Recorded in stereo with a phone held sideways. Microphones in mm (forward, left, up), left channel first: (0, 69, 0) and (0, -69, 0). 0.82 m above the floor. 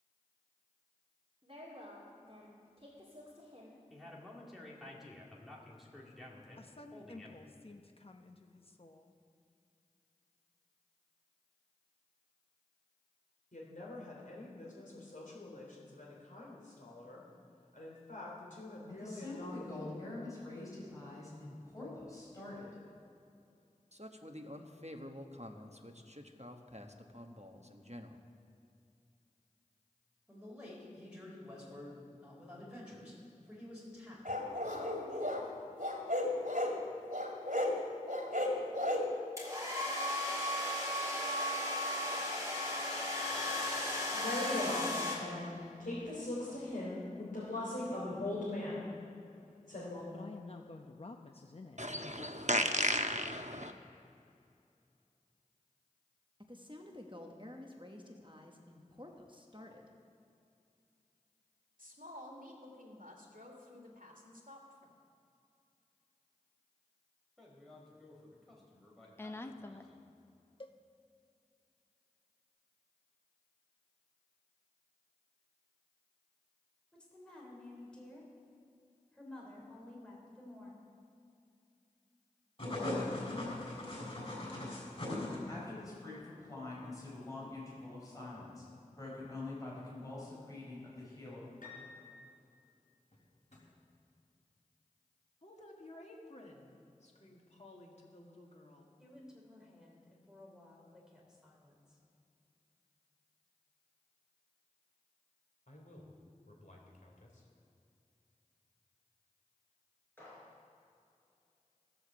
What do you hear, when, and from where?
1.4 s a woman speaking: 40° right (ahead or behind), 2.5 m
3.9 s a man speaking: centre (ahead or behind), 2 m
6.6 s a woman speaking: 45° left (ahead or behind), 0.8 m
13.5 s a woman speaking: 70° left (ahead or behind), 3.5 m
18.9 s a woman speaking: 25° left (ahead or behind), 5.5 m
23.9 s a man speaking: 55° right (ahead or behind), 0.9 m
30.3 s a man speaking: 5° right (ahead or behind), 4.5 m
34.2 s a dog barking: 85° right, 2.0 m
39.4 s a hair dryer: 25° right (ahead or behind), 3 m
44.1 s a woman speaking: 80° left, 3.5 m
50.1 s a woman speaking: 45° left (ahead or behind), 0.5 m
51.8 s a bird: 60° right (ahead or behind), 0.6 m
56.4 s a woman speaking: 35° right (ahead or behind), 1.0 m
61.8 s a woman speaking: 80° right, 2 m
67.4 s a man speaking: centre (ahead or behind), 3.5 m
69.2 s a woman speaking: 15° left (ahead or behind), 0.7 m
70.6 s a cowbell: 40° left (ahead or behind), 0.7 m
76.9 s a woman speaking: 5° left (ahead or behind), 3 m
82.6 s writing: 45° left (ahead or behind), 3.5 m
85.5 s a woman speaking: 25° left (ahead or behind), 5 m
91.6 s a piano: 75° left (ahead or behind), 5 m
93.1 s a drawer: 60° left (ahead or behind), 3.5 m
95.4 s a woman speaking: 55° left (ahead or behind), 1.9 m
99.0 s a woman speaking: 5° right (ahead or behind), 3 m
105.7 s a man speaking: 65° left (ahead or behind), 2.5 m
110.2 s a gunshot: 15° left (ahead or behind), 5 m